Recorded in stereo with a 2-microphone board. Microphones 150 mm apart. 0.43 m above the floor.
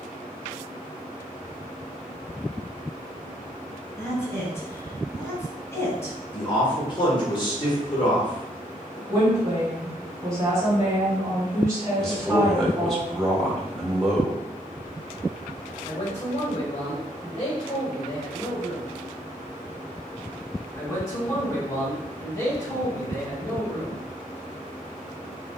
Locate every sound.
4.0 s a woman speaking: 15° left (ahead or behind), 0.8 m
6.3 s a man speaking: 30° left (ahead or behind), 0.9 m
9.1 s a woman speaking: 25° right (ahead or behind), 1.3 m
12.0 s a man speaking: 5° right (ahead or behind), 0.9 m
15.8 s a man speaking: 50° left (ahead or behind), 1.8 m
20.8 s a man speaking: 20° left (ahead or behind), 1.4 m